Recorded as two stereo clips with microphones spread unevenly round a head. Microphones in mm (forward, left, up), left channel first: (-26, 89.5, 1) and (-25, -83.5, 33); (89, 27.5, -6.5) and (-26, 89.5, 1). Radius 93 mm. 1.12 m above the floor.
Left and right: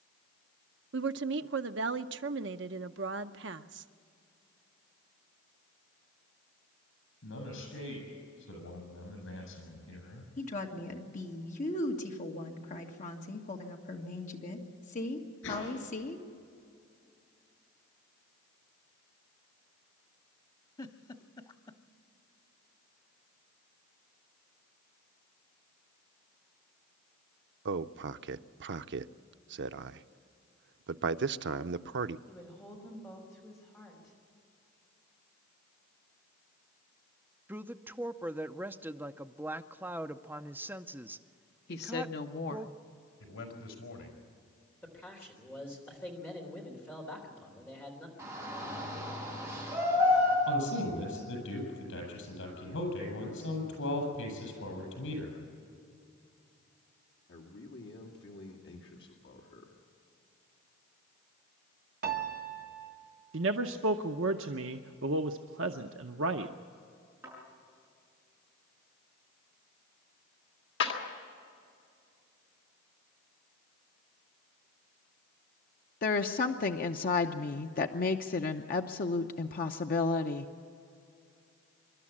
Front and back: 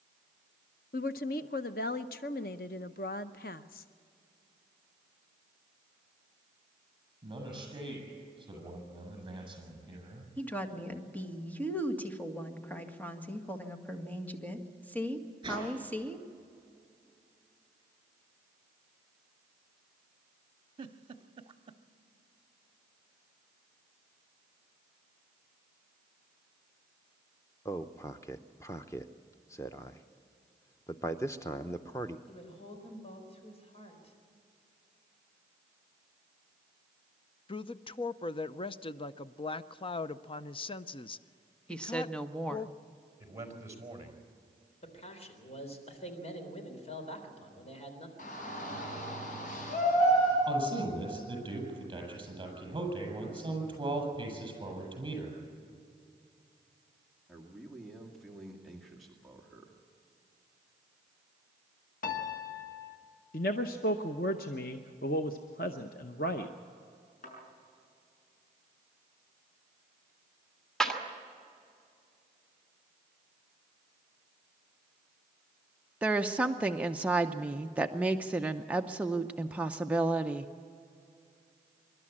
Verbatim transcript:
We were to meet where the valley terminated in a broad pass. "None escaped," said one of them, advancing and peering. "He brought me a beautiful one," cried Phronsie, holding up her mangy bit. "See, Polly, see." "Oh, Pocket, Pocket," said I. But by this time the party... He would hold them both to his heart. Through the torpor that rested like a black cloud upon his senses, he said no more. It went this morning. The passion was a thing men and women fell back upon when they had nothing. On seeing this, the Duke, the Duchess, and Don Quixote went some twelve paces forward to meet her. "I really am feeling anxious about her." "She never spoke a word to me but what was pleasant and right." There is something inside me that makes it an absolute impossibility.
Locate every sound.
0.9 s a woman speaking: 60° right, 0.6 m
7.2 s a man speaking: 100° left, 7.5 m
10.4 s a woman speaking: 50° left, 1.9 m
15.4 s a whoosh: 95° left, 9.5 m
20.8 s a giggle: 155° left, 0.8 m
27.6 s a man speaking: 95° right, 0.6 m
32.3 s a woman speaking: 15° left, 5 m
37.5 s a woman speaking: 5° right, 0.6 m
41.7 s a woman speaking: 55° left, 1.2 m
43.2 s a man speaking: 85° left, 4.5 m
44.8 s a man speaking: 10° left, 3.5 m
48.2 s a shout: 10° right, 10 m
50.5 s a man speaking: 95° left, 8 m
57.3 s a man speaking: 60° left, 2.5 m
62.0 s a piano: 45° right, 1.6 m
63.3 s a man speaking: 65° right, 0.7 m
67.2 s a thud: 10° right, 6.5 m
70.8 s a clap: 60° left, 2.5 m
76.0 s a woman speaking: 70° left, 0.7 m